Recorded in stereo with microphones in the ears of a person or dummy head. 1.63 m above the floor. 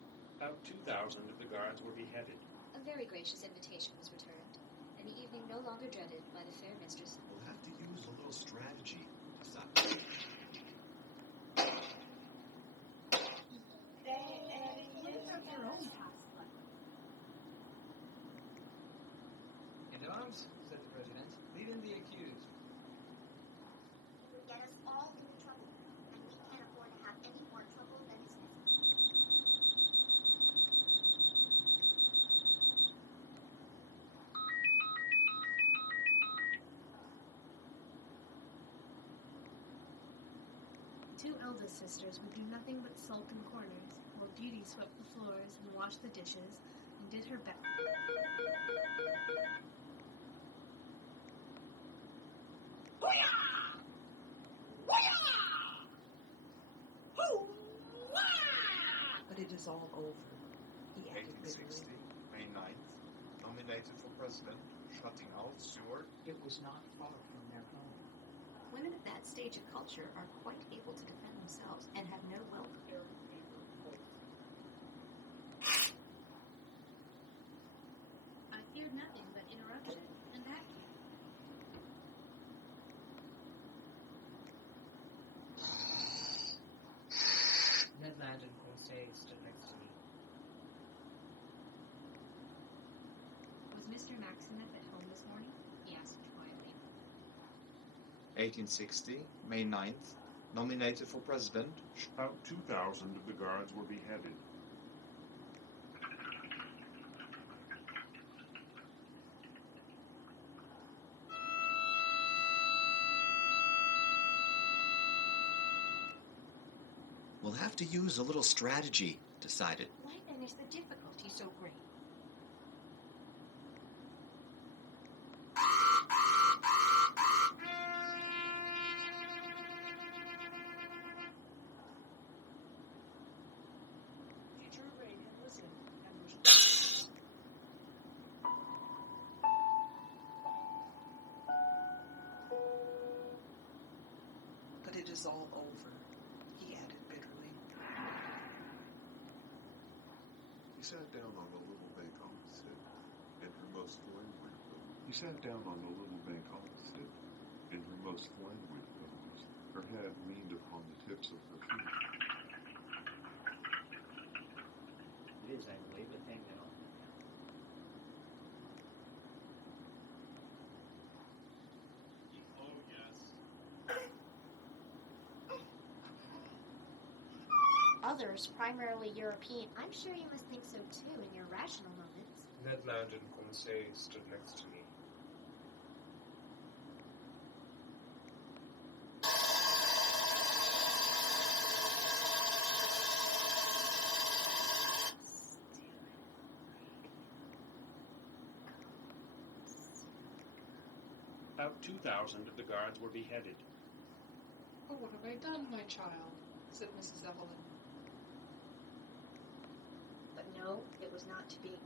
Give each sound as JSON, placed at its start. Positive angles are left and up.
{"t": 0.4, "sound": "a man speaking", "side_deg": 40, "distance_m": 1.8}
{"t": 2.7, "sound": "a woman speaking", "side_deg": 50, "distance_m": 1.9}
{"t": 7.3, "sound": "a man speaking", "side_deg": 70, "distance_m": 1.6}
{"t": 9.8, "sound": "an explosion", "side_deg": 55, "distance_m": 1.5}
{"t": 13.5, "sound": "singing", "side_deg": -5, "distance_m": 0.9}
{"t": 15.0, "sound": "a woman speaking", "side_deg": 60, "distance_m": 1.1}
{"t": 19.9, "sound": "a man speaking", "side_deg": 70, "distance_m": 1.7}
{"t": 24.2, "sound": "a woman speaking", "side_deg": 70, "distance_m": 1.3}
{"t": 28.7, "sound": "an alarm clock", "side_deg": 20, "distance_m": 1.8}
{"t": 34.3, "sound": "a ringtone", "side_deg": 30, "distance_m": 2.0}
{"t": 41.1, "sound": "a woman speaking", "side_deg": 85, "distance_m": 1.1}
{"t": 47.6, "sound": "a phone ringing", "side_deg": 40, "distance_m": 1.5}
{"t": 53.0, "sound": "a shout", "side_deg": 15, "distance_m": 1.1}
{"t": 59.3, "sound": "a woman speaking", "side_deg": 30, "distance_m": 0.6}
{"t": 61.1, "sound": "a man speaking", "side_deg": 80, "distance_m": 1.5}
{"t": 66.2, "sound": "a woman speaking", "side_deg": 50, "distance_m": 1.8}
{"t": 68.7, "sound": "a woman speaking", "side_deg": 40, "distance_m": 1.4}
{"t": 72.9, "sound": "tearing paper", "side_deg": 15, "distance_m": 2.0}
{"t": 78.5, "sound": "a woman speaking", "side_deg": 35, "distance_m": 1.1}
{"t": 79.8, "sound": "a drawer", "side_deg": 15, "distance_m": 2.0}
{"t": 85.6, "sound": "snoring", "side_deg": 70, "distance_m": 1.5}
{"t": 87.9, "sound": "a man speaking", "side_deg": 60, "distance_m": 1.4}
{"t": 93.7, "sound": "a woman speaking", "side_deg": 85, "distance_m": 1.1}
{"t": 98.4, "sound": "a man speaking", "side_deg": 65, "distance_m": 0.8}
{"t": 102.2, "sound": "a man speaking", "side_deg": 20, "distance_m": 0.7}
{"t": 105.9, "sound": "keys jangling", "side_deg": 50, "distance_m": 1.8}
{"t": 111.3, "sound": "a violin", "side_deg": 55, "distance_m": 1.8}
{"t": 117.4, "sound": "a man speaking", "side_deg": 65, "distance_m": 0.6}
{"t": 120.0, "sound": "a woman speaking", "side_deg": 35, "distance_m": 1.0}
{"t": 125.6, "sound": "an alarm", "side_deg": 50, "distance_m": 1.1}
{"t": 127.6, "sound": "a trumpet", "side_deg": 55, "distance_m": 0.8}
{"t": 134.6, "sound": "a woman speaking", "side_deg": 45, "distance_m": 2.0}
{"t": 136.4, "sound": "breaking glass", "side_deg": 10, "distance_m": 2.0}
{"t": 138.4, "sound": "a piano", "side_deg": 45, "distance_m": 0.6}
{"t": 144.8, "sound": "a woman speaking", "side_deg": 65, "distance_m": 1.2}
{"t": 147.7, "sound": "a whoosh", "side_deg": 25, "distance_m": 0.9}
{"t": 150.8, "sound": "a man speaking", "side_deg": 80, "distance_m": 0.9}
{"t": 155.1, "sound": "a man speaking", "side_deg": -10, "distance_m": 0.9}
{"t": 161.6, "sound": "keys jangling", "side_deg": 15, "distance_m": 1.4}
{"t": 165.4, "sound": "a man speaking", "side_deg": 5, "distance_m": 1.7}
{"t": 172.3, "sound": "a man speaking", "side_deg": 70, "distance_m": 1.6}
{"t": 173.9, "sound": "a baby crying", "side_deg": 60, "distance_m": 1.7}
{"t": 178.0, "sound": "a woman speaking", "side_deg": 0, "distance_m": 1.0}
{"t": 179.8, "sound": "a woman speaking", "side_deg": 75, "distance_m": 1.0}
{"t": 182.6, "sound": "a man speaking", "side_deg": 50, "distance_m": 1.2}
{"t": 189.2, "sound": "sawing", "side_deg": 30, "distance_m": 1.9}
{"t": 195.2, "sound": "whispering", "side_deg": 50, "distance_m": 0.8}
{"t": 201.6, "sound": "a man speaking", "side_deg": 45, "distance_m": 0.9}
{"t": 204.9, "sound": "a woman speaking", "side_deg": 60, "distance_m": 2.0}
{"t": 210.4, "sound": "a woman speaking", "side_deg": 25, "distance_m": 1.7}